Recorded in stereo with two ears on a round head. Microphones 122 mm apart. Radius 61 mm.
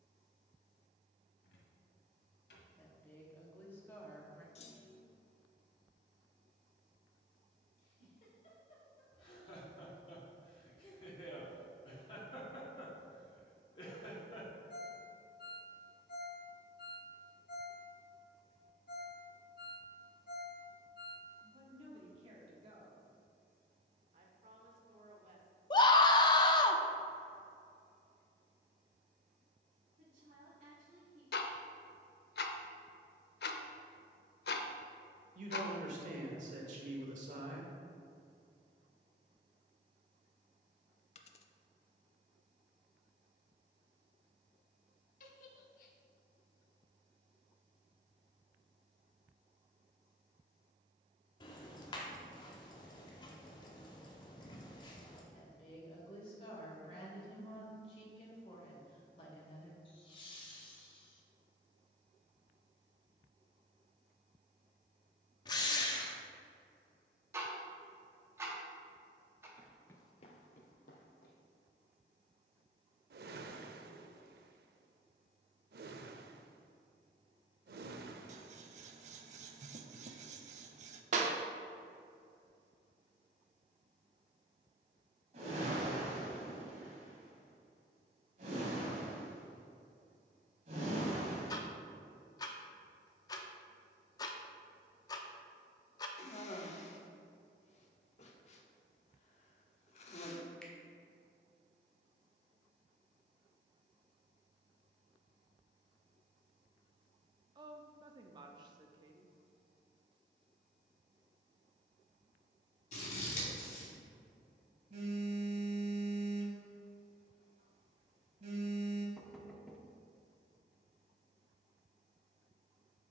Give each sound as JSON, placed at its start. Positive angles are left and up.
{"t": 1.4, "sound": "a cupboard door", "side_deg": 80, "distance_m": 1.7}
{"t": 2.8, "sound": "a woman speaking", "side_deg": 15, "distance_m": 1.2}
{"t": 4.5, "sound": "a clunk", "side_deg": 45, "distance_m": 0.7}
{"t": 7.8, "sound": "a giggle", "side_deg": 50, "distance_m": 2.5}
{"t": 9.1, "sound": "laughter", "side_deg": 35, "distance_m": 1.6}
{"t": 14.7, "sound": "a ringtone", "side_deg": 75, "distance_m": 1.9}
{"t": 21.4, "sound": "a woman speaking", "side_deg": -40, "distance_m": 1.5}
{"t": 24.1, "sound": "a woman speaking", "side_deg": -50, "distance_m": 1.5}
{"t": 25.7, "sound": "a scream", "side_deg": 30, "distance_m": 0.6}
{"t": 30.0, "sound": "a woman speaking", "side_deg": -50, "distance_m": 1.8}
{"t": 31.3, "sound": "ticking", "side_deg": 85, "distance_m": 0.7}
{"t": 35.4, "sound": "a man speaking", "side_deg": -60, "distance_m": 1.6}
{"t": 41.1, "sound": "a dropped coin", "side_deg": 50, "distance_m": 0.6}
{"t": 45.2, "sound": "a giggle", "side_deg": 65, "distance_m": 0.8}
{"t": 51.4, "sound": "ticking", "side_deg": 35, "distance_m": 1.2}
{"t": 55.3, "sound": "a woman speaking", "side_deg": 40, "distance_m": 2.5}
{"t": 59.9, "sound": "laughter", "side_deg": 40, "distance_m": 1.7}
{"t": 65.5, "sound": "a drill", "side_deg": 30, "distance_m": 0.8}
{"t": 67.3, "sound": "ticking", "side_deg": -20, "distance_m": 1.3}
{"t": 69.6, "sound": "footsteps", "side_deg": -20, "distance_m": 0.6}
{"t": 73.1, "sound": "a whoosh", "side_deg": -80, "distance_m": 0.6}
{"t": 78.3, "sound": "scissors", "side_deg": -50, "distance_m": 0.6}
{"t": 81.1, "sound": "a clap", "side_deg": -55, "distance_m": 0.8}
{"t": 85.3, "sound": "a whoosh", "side_deg": -50, "distance_m": 2.5}
{"t": 91.5, "sound": "ticking", "side_deg": 25, "distance_m": 0.6}
{"t": 96.2, "sound": "a cough", "side_deg": 50, "distance_m": 1.1}
{"t": 100.6, "sound": "a finger snap", "side_deg": 5, "distance_m": 1.2}
{"t": 107.5, "sound": "a woman speaking", "side_deg": -30, "distance_m": 0.7}
{"t": 112.9, "sound": "scissors", "side_deg": 50, "distance_m": 2.5}
{"t": 114.9, "sound": "a phone buzzing", "side_deg": -50, "distance_m": 1.3}
{"t": 119.2, "sound": "knocking", "side_deg": 0, "distance_m": 0.8}